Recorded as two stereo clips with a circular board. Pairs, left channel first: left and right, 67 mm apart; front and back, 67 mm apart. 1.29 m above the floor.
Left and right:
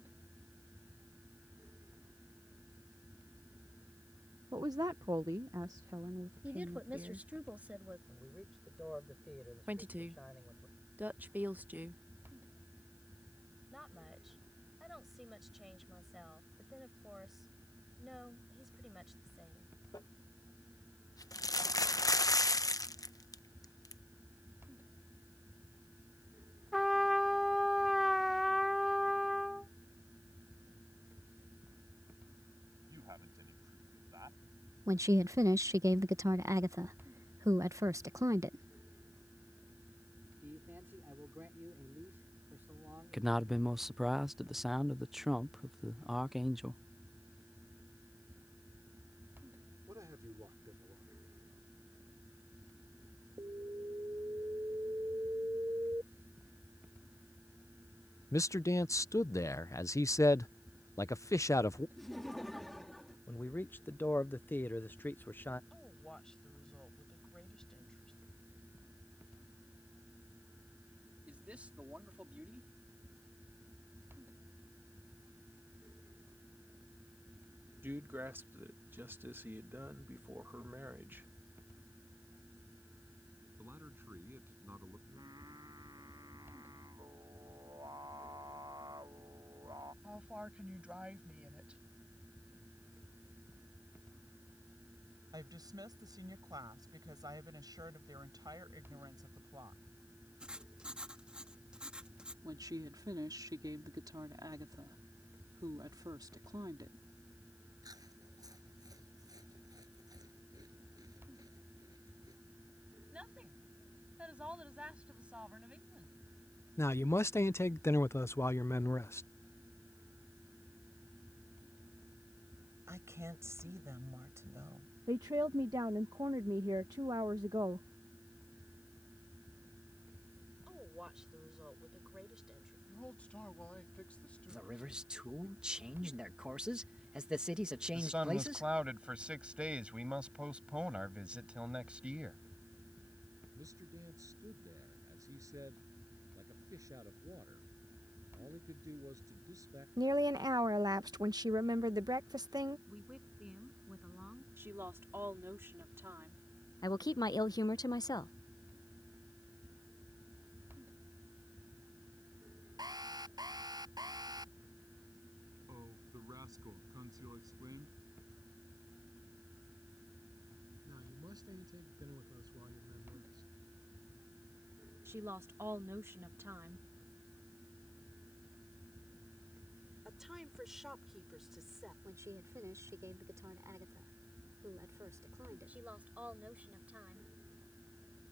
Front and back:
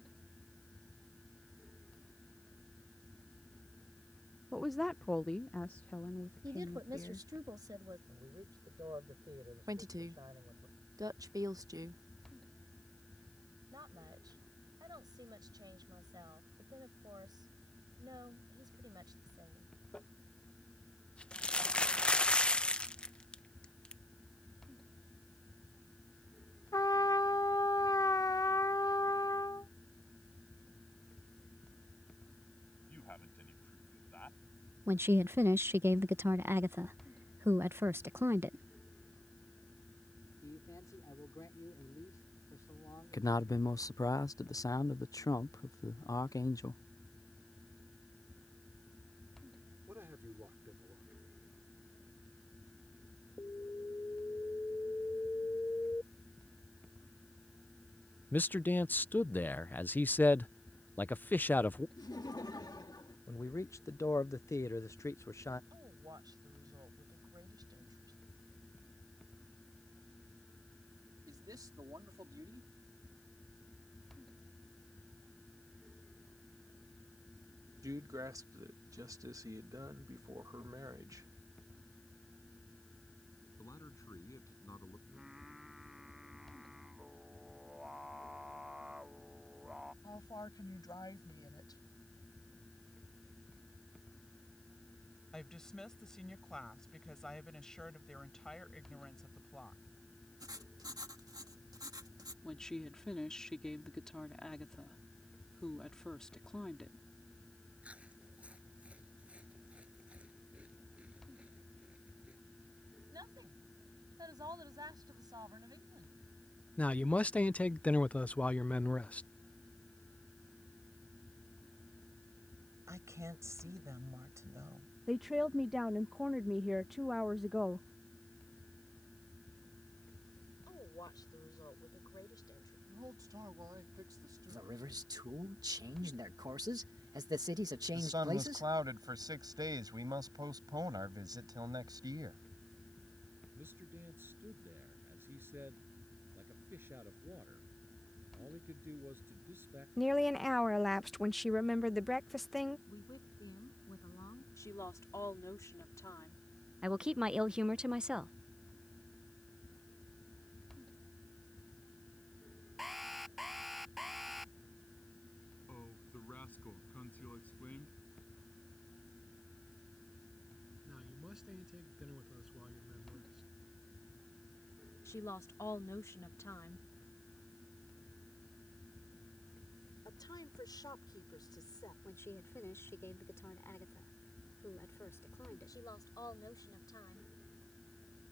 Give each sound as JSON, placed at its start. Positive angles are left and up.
{"t": 4.5, "sound": "a woman speaking", "azimuth_deg": -95}
{"t": 6.4, "sound": "a woman speaking", "azimuth_deg": -160}
{"t": 8.1, "sound": "a man speaking", "azimuth_deg": 180}
{"t": 9.7, "sound": "a woman speaking", "azimuth_deg": -155}
{"t": 13.7, "sound": "a woman speaking", "azimuth_deg": -175}
{"t": 19.9, "sound": "crumpling", "azimuth_deg": 75}
{"t": 26.7, "sound": "a trumpet", "azimuth_deg": -5}
{"t": 32.9, "sound": "a man speaking", "azimuth_deg": -65}
{"t": 34.9, "sound": "a woman speaking", "azimuth_deg": -130}
{"t": 40.4, "sound": "a man speaking", "azimuth_deg": -30}
{"t": 43.1, "sound": "a man speaking", "azimuth_deg": -5}
{"t": 49.9, "sound": "a man speaking", "azimuth_deg": -125}
{"t": 53.4, "sound": "an alarm", "azimuth_deg": -60}
{"t": 58.3, "sound": "a man speaking", "azimuth_deg": 60}
{"t": 62.0, "sound": "laughter", "azimuth_deg": 0}
{"t": 63.3, "sound": "a man speaking", "azimuth_deg": 35}
{"t": 65.7, "sound": "a woman speaking", "azimuth_deg": 170}
{"t": 71.3, "sound": "a man speaking", "azimuth_deg": -160}
{"t": 77.8, "sound": "a man speaking", "azimuth_deg": -150}
{"t": 83.6, "sound": "a man speaking", "azimuth_deg": -35}
{"t": 85.1, "sound": "singing", "azimuth_deg": -95}
{"t": 90.0, "sound": "a woman speaking", "azimuth_deg": -15}
{"t": 95.3, "sound": "a woman speaking", "azimuth_deg": -80}
{"t": 100.4, "sound": "writing", "azimuth_deg": -165}
{"t": 102.4, "sound": "a woman speaking", "azimuth_deg": -80}
{"t": 107.8, "sound": "chewing", "azimuth_deg": -110}
{"t": 113.1, "sound": "a woman speaking", "azimuth_deg": -165}
{"t": 116.8, "sound": "a man speaking", "azimuth_deg": 65}
{"t": 122.9, "sound": "a woman speaking", "azimuth_deg": -135}
{"t": 125.1, "sound": "a woman speaking", "azimuth_deg": -95}
{"t": 130.7, "sound": "a woman speaking", "azimuth_deg": -10}
{"t": 132.9, "sound": "a man speaking", "azimuth_deg": 160}
{"t": 134.5, "sound": "a man speaking", "azimuth_deg": -165}
{"t": 137.9, "sound": "a man speaking", "azimuth_deg": -165}
{"t": 143.6, "sound": "a man speaking", "azimuth_deg": -125}
{"t": 150.0, "sound": "a woman speaking", "azimuth_deg": -90}
{"t": 152.9, "sound": "a woman speaking", "azimuth_deg": -15}
{"t": 154.6, "sound": "a woman speaking", "azimuth_deg": -40}
{"t": 156.8, "sound": "a woman speaking", "azimuth_deg": 105}
{"t": 162.8, "sound": "an alarm", "azimuth_deg": -90}
{"t": 165.7, "sound": "a man speaking", "azimuth_deg": -65}
{"t": 170.9, "sound": "a man speaking", "azimuth_deg": -95}
{"t": 175.1, "sound": "a woman speaking", "azimuth_deg": -45}
{"t": 180.1, "sound": "a woman speaking", "azimuth_deg": -5}
{"t": 182.0, "sound": "a woman speaking", "azimuth_deg": -50}
{"t": 185.7, "sound": "a woman speaking", "azimuth_deg": -25}